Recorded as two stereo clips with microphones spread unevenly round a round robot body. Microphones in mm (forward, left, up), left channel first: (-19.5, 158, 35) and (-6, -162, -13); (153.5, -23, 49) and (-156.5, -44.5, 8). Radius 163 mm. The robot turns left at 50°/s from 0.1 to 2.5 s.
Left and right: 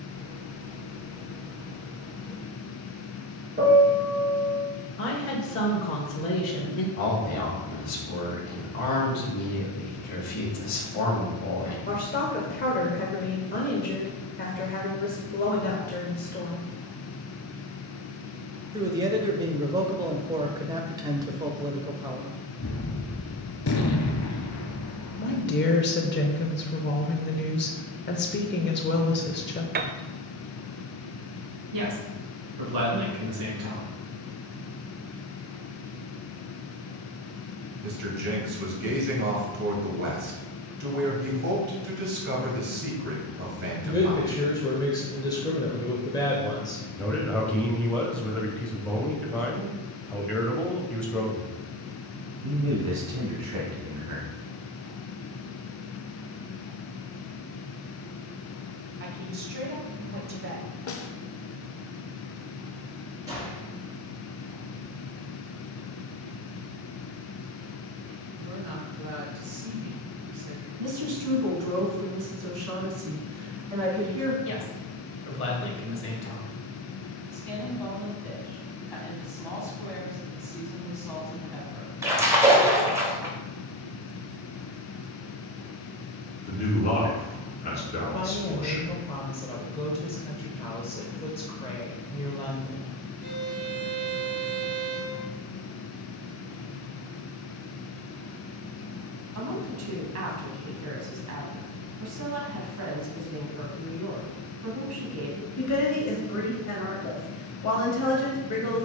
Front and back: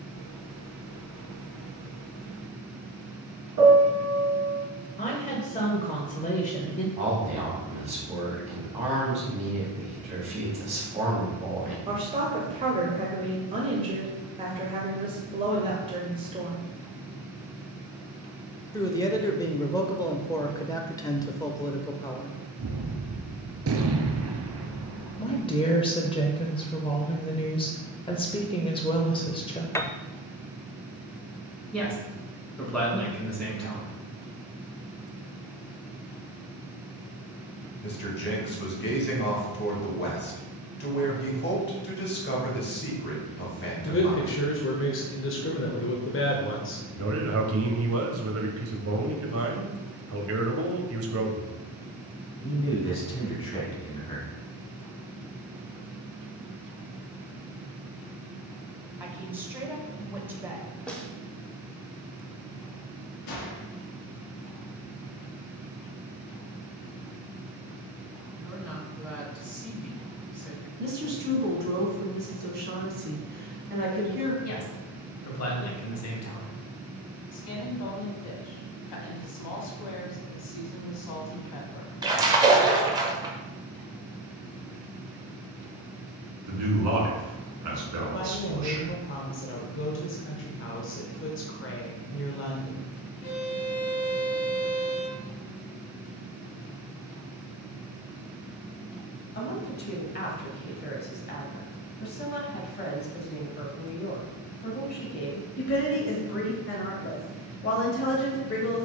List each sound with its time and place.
3.6 s a piano: 150° right, 3.5 m
5.0 s a woman speaking: 65° left, 1.4 m
7.0 s a man speaking: 125° left, 2 m
11.9 s a woman speaking: 145° left, 1.2 m
18.7 s a man speaking: 75° right, 0.9 m
22.6 s a gunshot: 135° left, 0.9 m
25.2 s a woman speaking: 70° left, 0.9 m
29.8 s a piano: 85° right, 0.5 m
31.7 s a woman speaking: 85° right, 3.5 m
37.8 s a man speaking: 50° right, 2 m
43.9 s a man speaking: 10° left, 1.1 m
46.9 s a man speaking: 175° right, 1.5 m
52.4 s a man speaking: 70° right, 3 m
59.0 s a woman speaking: 105° right, 1.8 m
60.9 s a snare drum: 100° left, 0.9 m
63.3 s a gunshot: 10° right, 3 m
68.3 s a woman speaking: 85° right, 3.5 m
70.8 s a woman speaking: 125° right, 2.5 m
74.4 s a woman speaking: 40° left, 1.9 m
77.3 s a woman speaking: 5° left, 2.5 m
82.0 s a splash: 135° right, 1.3 m
86.5 s a man speaking: 155° left, 3.5 m
88.1 s a woman speaking: 20° left, 1.2 m
93.2 s a violin: 30° right, 2.5 m
99.3 s a woman speaking: 55° right, 2 m
105.6 s a woman speaking: 55° left, 1.5 m